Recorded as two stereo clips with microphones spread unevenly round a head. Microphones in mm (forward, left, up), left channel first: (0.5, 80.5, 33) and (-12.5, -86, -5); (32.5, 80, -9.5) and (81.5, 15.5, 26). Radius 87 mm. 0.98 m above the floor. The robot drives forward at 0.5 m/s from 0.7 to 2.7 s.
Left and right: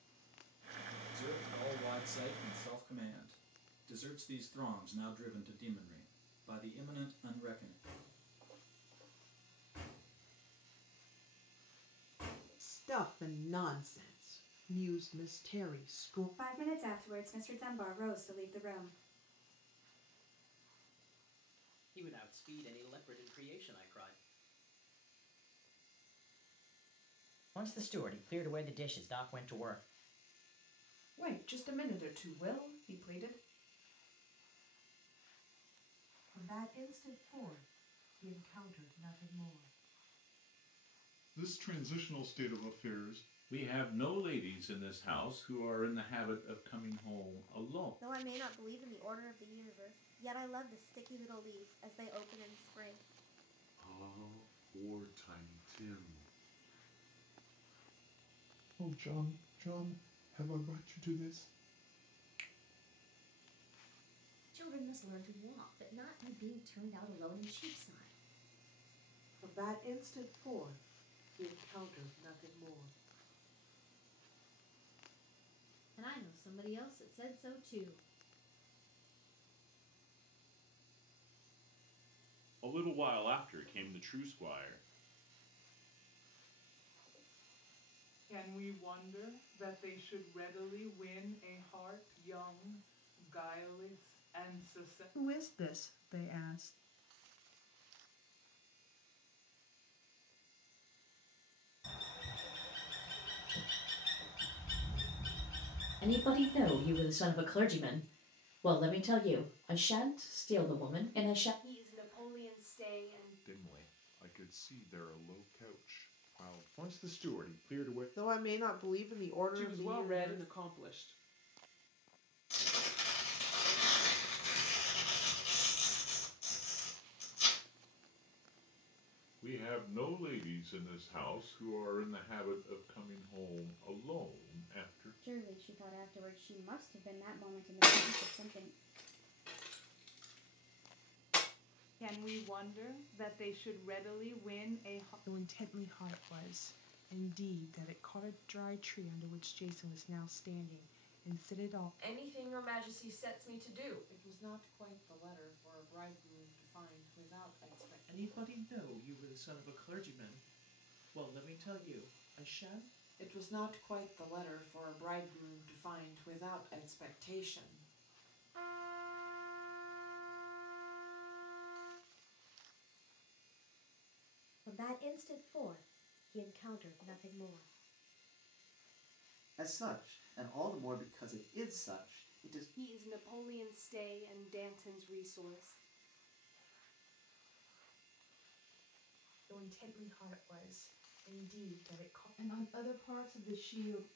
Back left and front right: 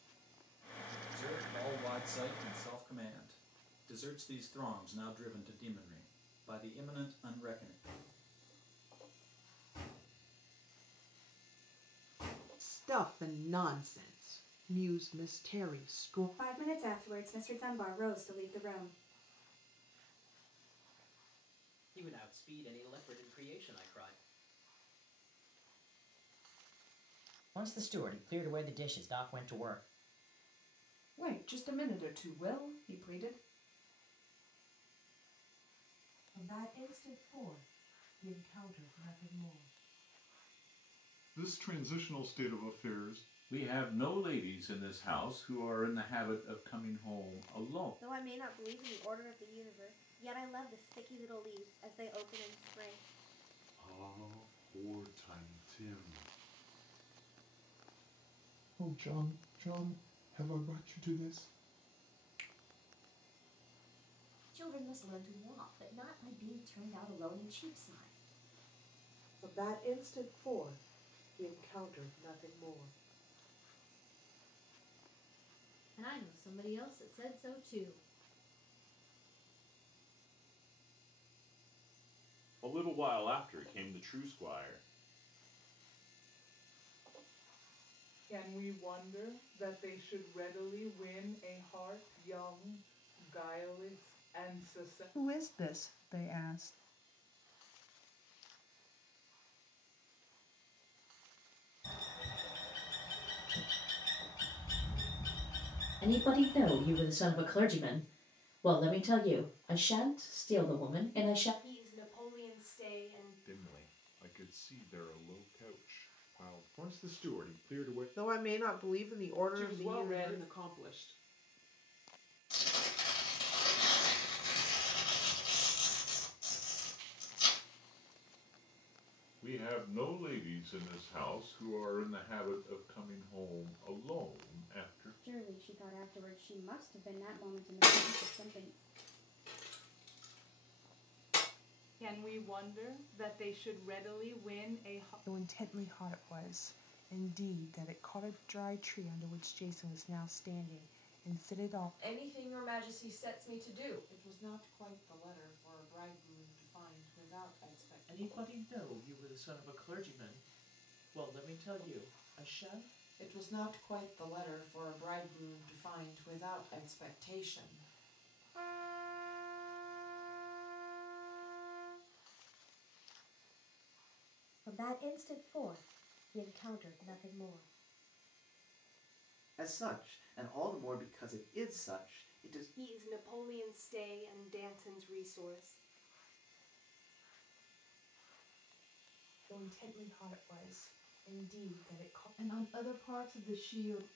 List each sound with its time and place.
1.1 s a man speaking: 100° right, 1.6 m; by 7.7 s 125° right, 1.9 m
7.8 s knocking: 165° left, 2.5 m
12.6 s a woman speaking: 10° left, 0.7 m
16.4 s a woman speaking: 175° right, 3 m
21.9 s a man speaking: 175° left, 1.2 m
27.6 s a man speaking: 10° right, 0.7 m
31.2 s a woman speaking: 145° left, 1.7 m
36.3 s a woman speaking: 175° right, 3 m
41.4 s a man speaking: 120° left, 1.2 m
43.5 s a man speaking: 130° left, 1.0 m
48.0 s a woman speaking: 145° right, 0.6 m
53.8 s a man speaking: 115° right, 1.6 m
58.8 s a man speaking: 40° right, 0.6 m
62.4 s a finger snap: 100° right, 0.5 m
64.5 s a woman speaking: 110° right, 1.1 m
69.4 s a woman speaking: 165° right, 2.5 m
76.0 s a woman speaking: 160° left, 0.8 m
82.6 s a man speaking: 130° right, 0.7 m
88.3 s a woman speaking: 170° right, 3 m
95.2 s a woman speaking: 95° left, 0.5 m
101.8 s a bird: straight behind, 3 m
106.0 s a woman speaking: 160° left, 1.4 m
111.6 s a woman speaking: 165° left, 2.5 m
113.5 s a man speaking: 160° left, 0.7 m
116.8 s a man speaking: 150° right, 0.5 m
118.2 s a woman speaking: 155° left, 0.7 m
119.5 s a woman speaking: 165° right, 0.7 m
122.5 s tearing paper: 140° left, 1.1 m
129.4 s a man speaking: 150° left, 0.8 m
135.2 s a woman speaking: 145° right, 0.6 m
137.8 s breaking glass: 165° left, 0.7 m
142.0 s a woman speaking: straight behind, 0.7 m
145.3 s a woman speaking: 95° left, 0.5 m
152.0 s a woman speaking: 175° right, 3 m
154.1 s a woman speaking: 155° left, 1.7 m
158.1 s a woman speaking: 110° right, 1.1 m
163.2 s a woman speaking: 160° left, 1.9 m
168.5 s a trumpet: 75° right, 0.6 m
174.7 s a woman speaking: 130° left, 0.9 m
179.6 s a man speaking: 155° right, 1.4 m
182.8 s a woman speaking: 135° right, 0.9 m
189.5 s a woman speaking: 175° right, 3 m
192.4 s a woman speaking: 145° left, 1.5 m